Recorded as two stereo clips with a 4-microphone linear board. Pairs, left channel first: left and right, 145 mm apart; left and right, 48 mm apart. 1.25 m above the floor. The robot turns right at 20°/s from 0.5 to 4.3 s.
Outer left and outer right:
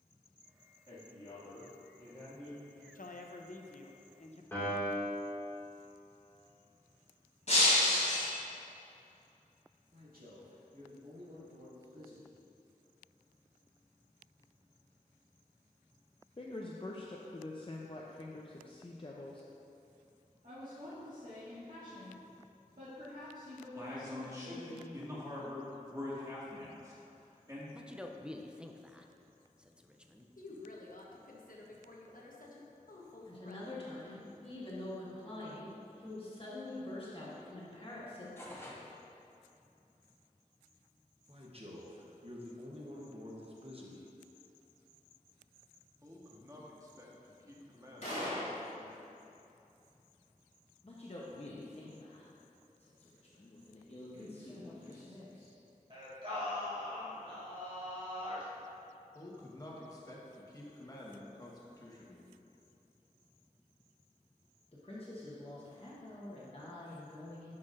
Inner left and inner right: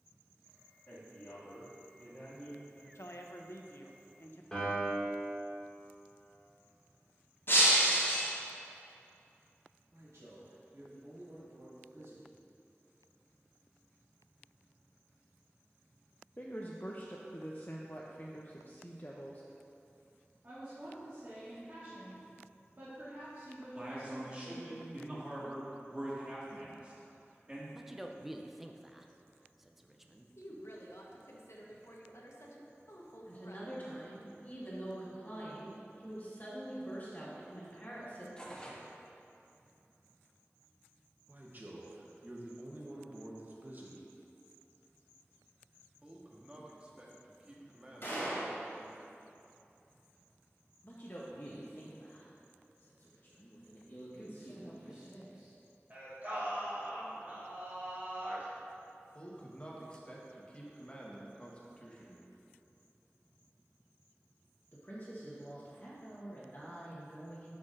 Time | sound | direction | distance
0.9 | a man speaking | 135° left | 2 m
3.0 | a man speaking | 70° left (ahead or behind) | 0.7 m
4.5 | a piano | 15° left (ahead or behind) | 2 m
7.5 | breaking glass | 50° left (ahead or behind) | 2.5 m
9.9 | a man speaking | 80° right | 2.5 m
16.4 | a woman speaking | 35° left (ahead or behind) | 0.5 m
20.4 | a woman speaking | 60° right (ahead or behind) | 1.7 m
23.8 | a man speaking | 25° right (ahead or behind) | 1.9 m
27.7 | a man speaking | 5° right (ahead or behind) | 0.5 m
30.4 | a woman speaking | 70° left (ahead or behind) | 1.1 m
33.3 | a woman speaking | 40° left (ahead or behind) | 1.8 m
38.4 | tearing paper | 15° left (ahead or behind) | 0.9 m
41.3 | a man speaking | 40° right (ahead or behind) | 1.0 m
46.0 | a man speaking | 25° right (ahead or behind) | 1.2 m
48.0 | a gunshot | 50° left (ahead or behind) | 2.5 m
50.8 | a man speaking | 45° left (ahead or behind) | 0.8 m
54.1 | a man speaking | 20° right (ahead or behind) | 2.5 m
55.9 | singing | 40° right (ahead or behind) | 2.5 m
59.1 | a man speaking | 25° left (ahead or behind) | 1.3 m
64.7 | a man speaking | 40° left (ahead or behind) | 1.2 m